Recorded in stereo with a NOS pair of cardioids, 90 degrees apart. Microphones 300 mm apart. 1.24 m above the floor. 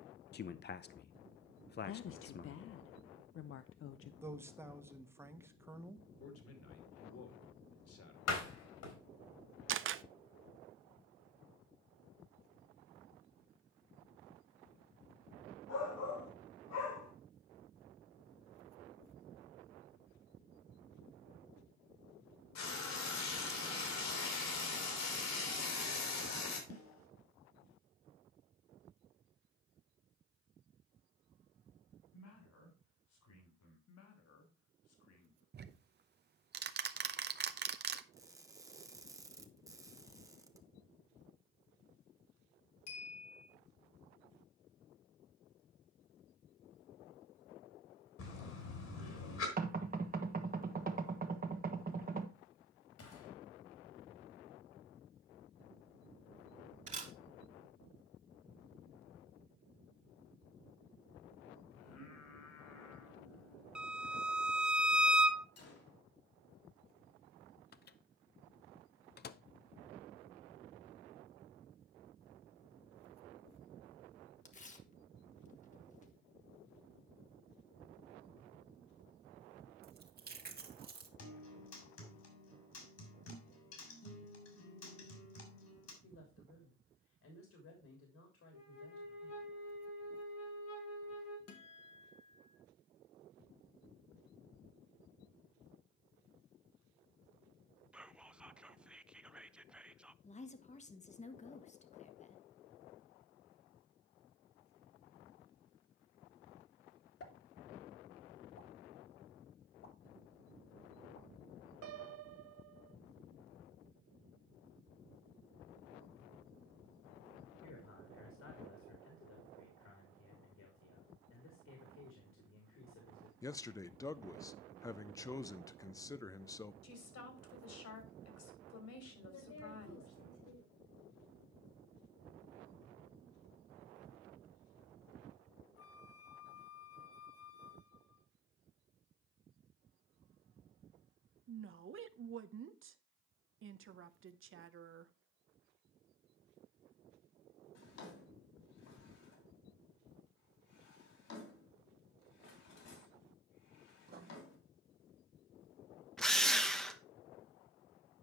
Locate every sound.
0.3 s a man speaking: 35° left, 0.6 m
1.8 s a woman speaking: 50° left, 0.5 m
4.2 s a man speaking: 10° right, 1.2 m
6.2 s a man speaking: 55° left, 2.5 m
8.3 s a door slam: 70° left, 4 m
9.7 s a camera shutter: 45° right, 0.6 m
15.7 s a shout: 65° left, 2.5 m
22.6 s frying: 70° left, 3.5 m
26.7 s a snare drum: 70° left, 5 m
32.1 s a man speaking: 70° left, 4.5 m
33.9 s a man speaking: 60° left, 2.5 m
35.5 s ticking: 35° right, 0.8 m
38.1 s crushing: 10° right, 1.0 m
42.9 s a clink: 70° left, 3 m
48.2 s breathing: 65° left, 3.5 m
49.6 s knocking: 30° right, 1.3 m
53.0 s a gunshot: 60° left, 3 m
56.9 s a camera shutter: 25° right, 1.9 m
61.8 s singing: 65° left, 4 m
63.8 s a violin: 5° right, 0.5 m
65.6 s a gunshot: 60° left, 2.5 m
67.7 s a microwave: 35° left, 0.6 m
74.5 s tearing paper: 25° left, 1.3 m
79.8 s chewing: 35° right, 1.7 m
81.2 s a guitar: 65° left, 4 m
86.0 s a woman speaking: 65° left, 3.5 m
88.5 s a flute: 65° left, 4.5 m
91.5 s a guitar: 65° left, 1.8 m
97.9 s whispering: 5° right, 0.5 m
100.2 s a woman speaking: 25° left, 1.4 m
107.2 s a pop: 55° left, 2.5 m
111.8 s a piano: 55° right, 0.6 m
117.6 s a man speaking: 65° left, 3 m
123.4 s a man speaking: 10° left, 0.6 m
126.8 s a woman speaking: 65° left, 3.5 m
129.2 s a woman speaking: 70° left, 4 m
135.8 s a flute: 55° left, 1.1 m
141.5 s a woman speaking: 45° right, 0.8 m
147.8 s a drawer: 65° left, 3 m
154.1 s writing: 35° right, 1.2 m
156.2 s a drill: straight ahead, 1.2 m